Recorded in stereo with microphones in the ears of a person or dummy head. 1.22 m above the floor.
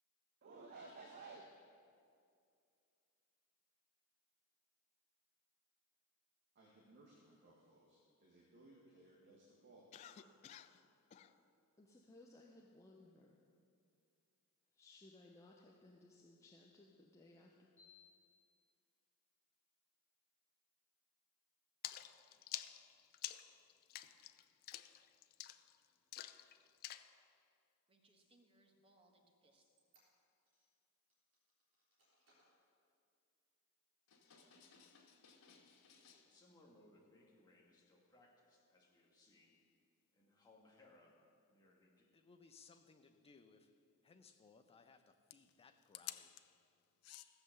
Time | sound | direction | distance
0.4 | a shout | 50° right (ahead or behind) | 1.0 m
6.5 | a man speaking | 50° right (ahead or behind) | 1.7 m
9.9 | a cough | 35° left (ahead or behind) | 0.6 m
11.8 | a woman speaking | 20° left (ahead or behind) | 0.8 m
17.8 | a chime | 15° right (ahead or behind) | 3 m
21.8 | a splash | 45° left (ahead or behind) | 0.6 m
27.9 | a woman speaking | 30° right (ahead or behind) | 1.4 m
29.8 | a squeak | 70° right (ahead or behind) | 3.5 m
34.1 | dishes clattering | 75° left (ahead or behind) | 2 m
36.2 | a man speaking | 20° left (ahead or behind) | 2.5 m
42.1 | a man speaking | 30° left (ahead or behind) | 0.7 m
45.3 | a camera shutter | 75° left (ahead or behind) | 0.7 m